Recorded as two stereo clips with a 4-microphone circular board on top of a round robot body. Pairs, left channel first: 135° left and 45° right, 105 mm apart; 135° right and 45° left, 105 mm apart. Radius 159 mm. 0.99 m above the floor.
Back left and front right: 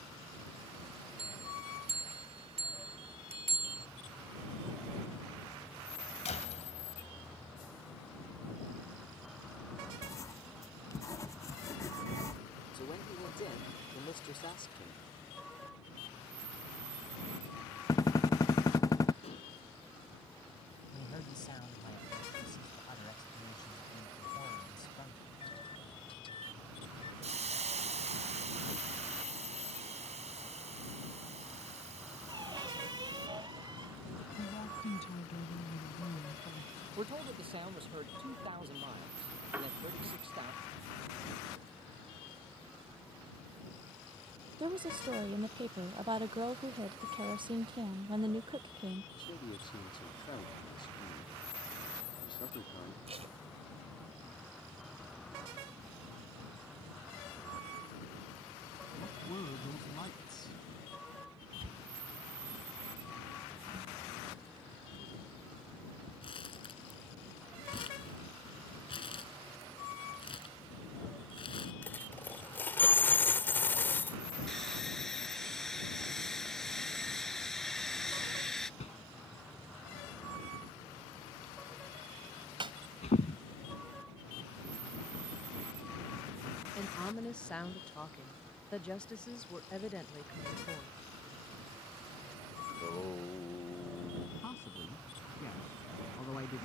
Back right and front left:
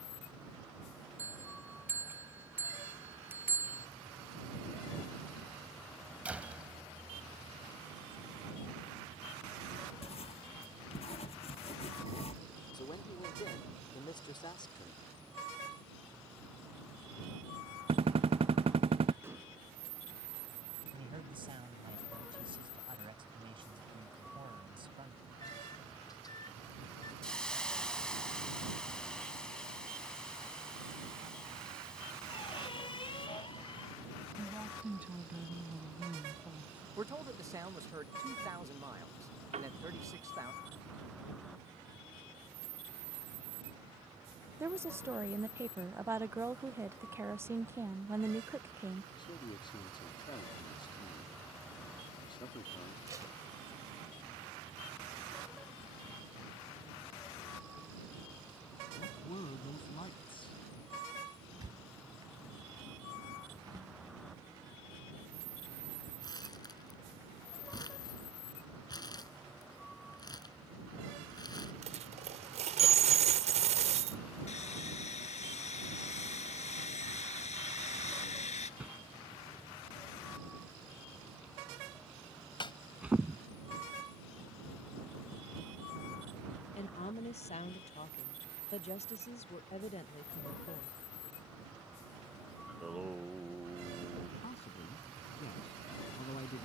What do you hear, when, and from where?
1.2 s a bell: 25° right
6.2 s a door slam: 125° left
10.0 s writing: 165° right
12.7 s a man speaking: 175° left
17.9 s a gunshot: 75° left
19.2 s dishes clattering: 115° left
20.9 s a man speaking: 85° left
25.2 s a microwave: 170° left
27.2 s a hiss: 50° right
32.3 s a squeak: 95° right
34.4 s a woman speaking: 120° left
37.0 s a man speaking: 15° right
39.5 s a piano: 30° left
44.6 s a woman speaking: 20° right
49.1 s a man speaking: straight behind
53.1 s tape being pulled: 15° right
59.0 s a man speaking: 175° right
61.5 s a squeak: 10° right
66.2 s crumpling: 175° left
71.8 s a dropped coin: 65° left
74.5 s sawing: 140° right
78.8 s a whoosh: 125° left
82.6 s a snare drum: 90° right
86.8 s a woman speaking: 145° right
92.7 s singing: 120° left
94.4 s a man speaking: 155° right